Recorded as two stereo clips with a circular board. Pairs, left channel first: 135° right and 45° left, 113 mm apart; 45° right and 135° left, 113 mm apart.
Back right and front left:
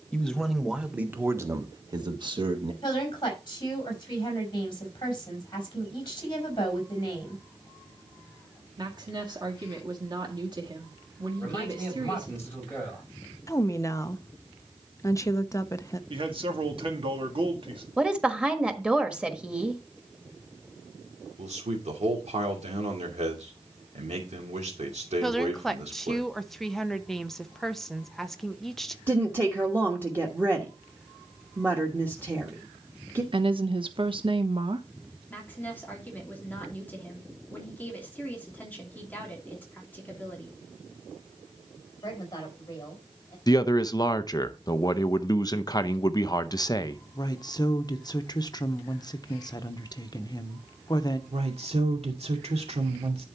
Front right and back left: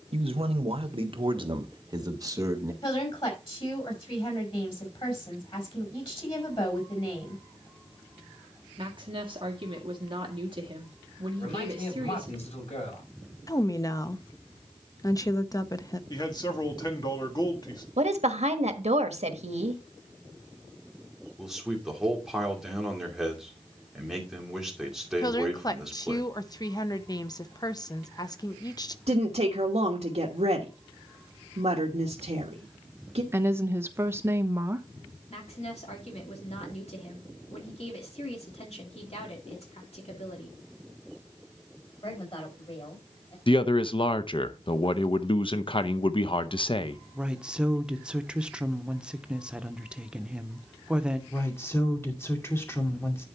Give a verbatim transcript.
He was running wildly towards them, his absurd name. Children collect two or three hundred names of persons, asking each to give a bow with the name. Maxineff's argument was not new to him. When he gave it serious little girl. Tell me now. And she looked up at him. He had several ten-dollar gold pieces. What is behind that door, said he. We'll sweep the whole pile down on their heads and make them wish they'd stay away from this place. Children collect two or three hundred names of persons, asking each to... Didn't take her long to get ready, muttered Miss Terry. Get... And isn't his first name Ma? Maxineff's argument was not new to him. When he gave it serious attention, he doubted its practicability. Fragment out of real. The other is larger, though what it would lose in cutting would be hard to say. Right so did Sir Tristram when sickness had undertaken him. For that right so did Sir Tristram once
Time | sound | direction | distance
0.1 | a man speaking | 145° left | 1.3 m
2.8 | a woman speaking | 85° right | 4.5 m
8.8 | a woman speaking | 90° left | 1.7 m
11.4 | a man speaking | 70° right | 7 m
13.5 | a woman speaking | 90° right | 0.7 m
16.1 | a man speaking | 5° left | 1.9 m
18.0 | a woman speaking | 125° left | 1.3 m
21.4 | a man speaking | 50° left | 2.5 m
25.2 | a woman speaking | 50° right | 0.7 m
29.1 | a woman speaking | 110° left | 1.3 m
33.3 | a woman speaking | 70° left | 0.9 m
35.3 | a woman speaking | 60° right | 3 m
42.0 | a woman speaking | 80° right | 4 m
43.5 | a man speaking | 85° right | 0.6 m
47.1 | a woman speaking | 150° right | 0.9 m
51.3 | a woman speaking | 25° left | 2 m